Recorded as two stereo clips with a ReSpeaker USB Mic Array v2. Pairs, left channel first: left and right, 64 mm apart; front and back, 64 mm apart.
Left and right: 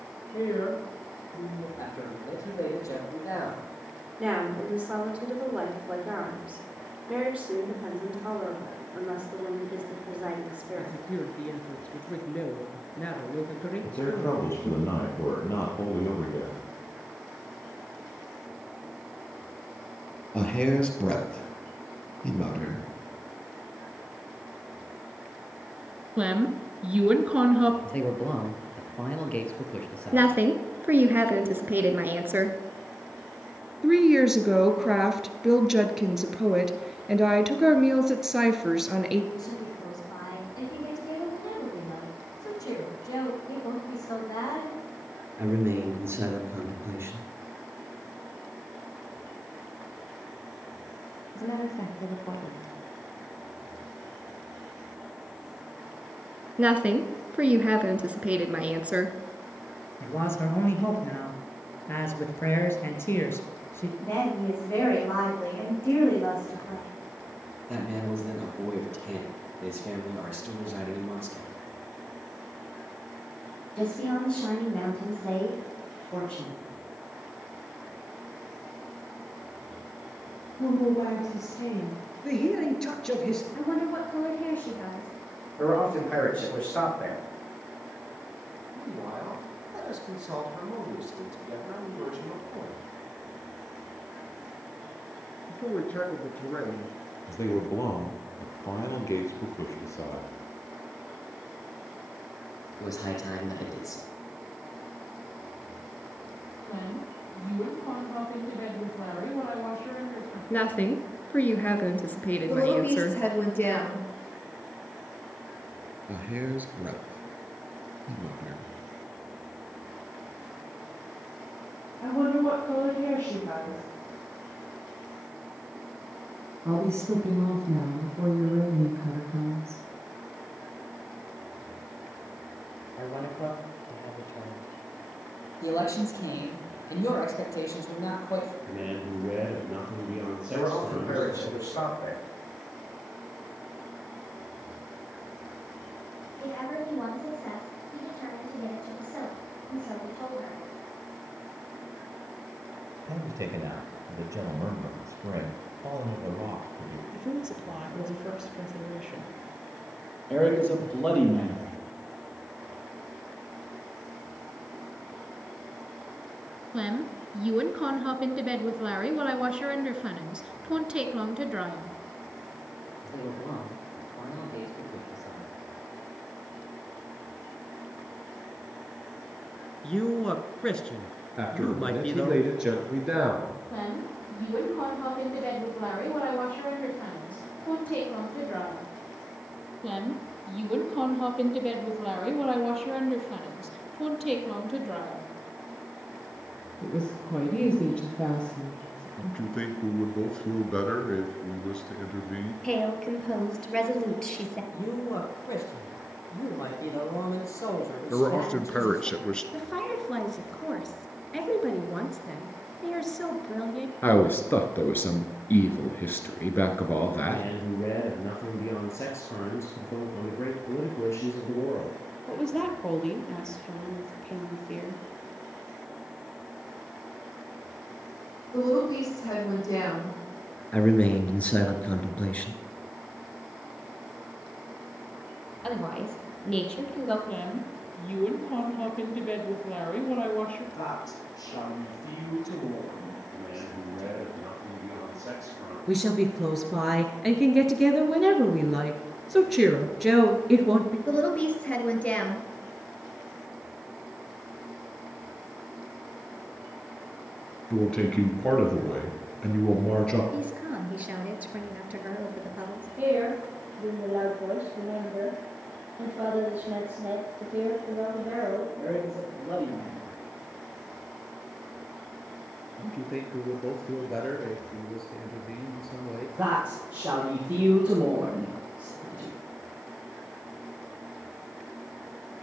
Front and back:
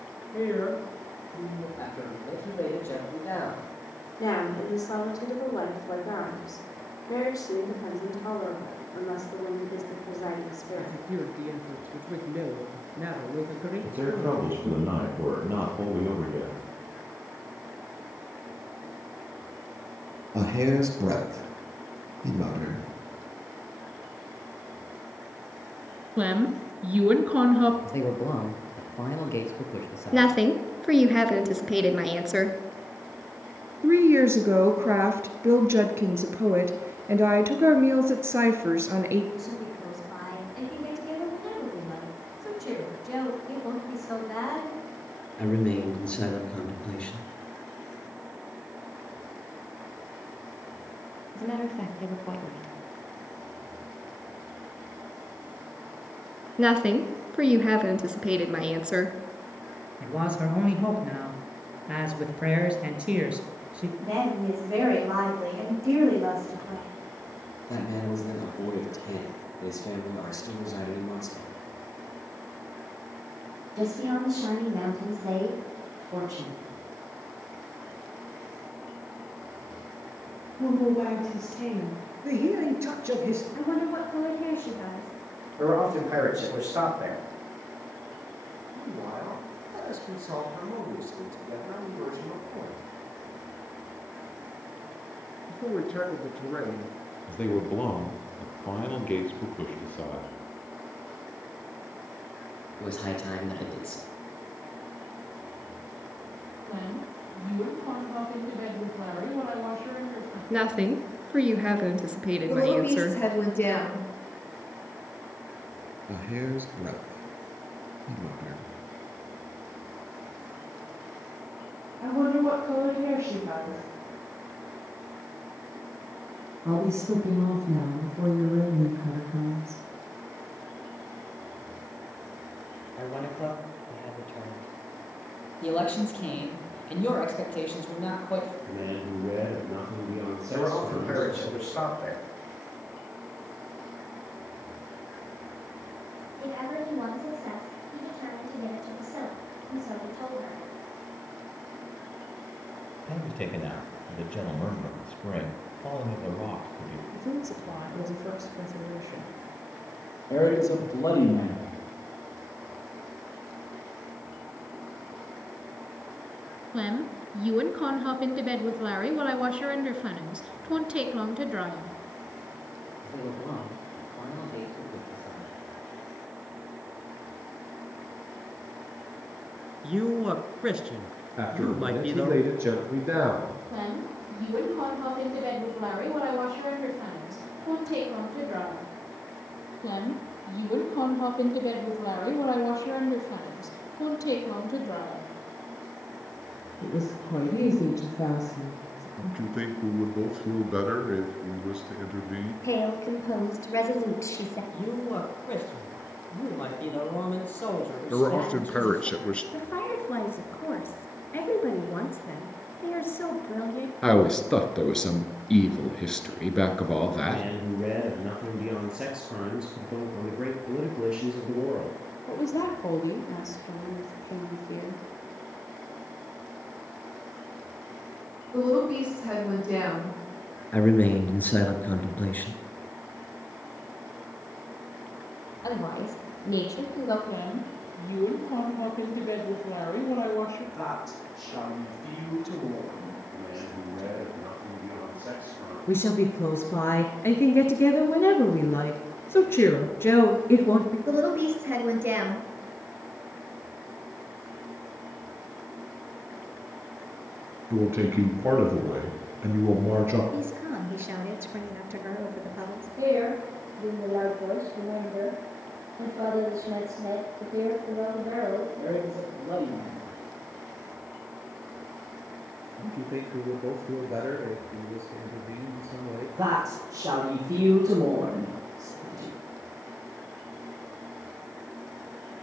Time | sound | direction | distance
0.3 | a woman speaking | 80° left | 5.5 m
1.8 | a man speaking | 60° left | 4.5 m
4.2 | a woman speaking | 5° right | 3 m
10.8 | a woman speaking | 145° left | 1.3 m
13.8 | a man speaking | 130° left | 2.5 m
20.3 | a man speaking | 160° left | 2.5 m
26.2 | a woman speaking | 140° right | 1.2 m
27.8 | a man speaking | 25° left | 1.9 m
30.1 | a woman speaking | 95° right | 1.2 m
33.8 | a woman speaking | 170° right | 1.3 m
39.3 | a woman speaking | 90° left | 5.5 m
45.4 | a man speaking | 65° right | 2 m
51.4 | a woman speaking | 75° left | 2 m
56.6 | a woman speaking | 125° right | 1.2 m
60.0 | a man speaking | 115° left | 2 m
64.0 | a woman speaking | 145° left | 7 m
67.7 | a man speaking | 10° left | 3 m
73.8 | a woman speaking | 165° left | 6.5 m
80.6 | a woman speaking | 80° left | 2.5 m
82.2 | a man speaking | 165° left | 1.9 m
83.5 | a woman speaking | 45° left | 1.8 m
85.6 | a man speaking | 165° left | 7 m
88.8 | a man speaking | 160° right | 4.5 m
95.5 | a man speaking | 65° left | 1.5 m
97.3 | a man speaking | 65° left | 2.5 m
102.8 | a man speaking | 75° left | 4.5 m
106.7 | a woman speaking | 140° left | 6 m
110.5 | a woman speaking | 120° left | 1.2 m
112.5 | a woman speaking | 50° left | 2.5 m
116.1 | a man speaking | 140° right | 1.5 m
122.0 | a woman speaking | 145° left | 4 m
126.7 | a woman speaking | 140° right | 5.5 m
133.0 | a man speaking | 65° left | 2.5 m
135.6 | a man speaking | 70° left | 3.5 m
138.7 | a man speaking | 160° right | 2.5 m
140.5 | a man speaking | 85° left | 7 m
146.4 | a woman speaking | 165° left | 6 m
153.1 | a man speaking | 70° right | 2.5 m
157.1 | a woman speaking | 165° right | 2.5 m
160.3 | a man speaking | 20° left | 4 m
166.7 | a woman speaking | 140° right | 1.1 m
173.0 | a man speaking | 60° left | 4.5 m
179.8 | a man speaking | 130° left | 1.1 m
181.4 | a man speaking | 160° right | 1.7 m
183.7 | a woman speaking | 160° left | 6.5 m
189.8 | a woman speaking | 5° left | 3 m
196.8 | a woman speaking | 20° left | 2.5 m
199.2 | a man speaking | 130° left | 1.4 m
202.6 | a woman speaking | 15° left | 2.5 m
204.7 | a man speaking | 60° left | 3 m
208.1 | a man speaking | 40° left | 1.1 m
209.5 | a woman speaking | 5° left | 1.7 m
214.0 | a man speaking | 75° left | 1.5 m
217.2 | a man speaking | 110° left | 1.7 m
222.3 | a woman speaking | 10° left | 2 m
228.5 | a woman speaking | 110° left | 5 m
230.7 | a man speaking | 40° left | 1.7 m
235.6 | a woman speaking | 15° left | 2.5 m
237.3 | a woman speaking | 25° left | 2.5 m
240.7 | a woman speaking | 90° left | 6 m
243.3 | a man speaking | 145° right | 4 m
245.9 | a woman speaking | straight ahead | 1.4 m
251.1 | a woman speaking | 150° left | 2 m
257.7 | a man speaking | 160° left | 2 m
260.3 | a woman speaking | 145° right | 1.7 m
263.0 | a woman speaking | 150° right | 3.5 m
268.8 | a man speaking | 175° left | 7.5 m
272.8 | a man speaking | 170° left | 1.5 m
276.4 | a woman speaking | 160° right | 4.5 m